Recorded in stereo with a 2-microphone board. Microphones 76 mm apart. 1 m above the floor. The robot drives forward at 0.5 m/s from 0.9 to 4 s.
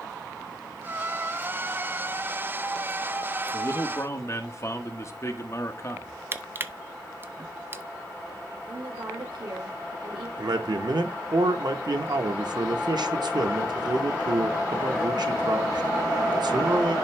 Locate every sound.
3.5 s a man speaking: 45° left (ahead or behind), 1.0 m; by 6.2 s 40° left (ahead or behind), 1.1 m
6.3 s crushing: 30° right (ahead or behind), 0.5 m
8.7 s a woman speaking: 70° right (ahead or behind), 2 m
10.4 s a man speaking: 70° right (ahead or behind), 1.0 m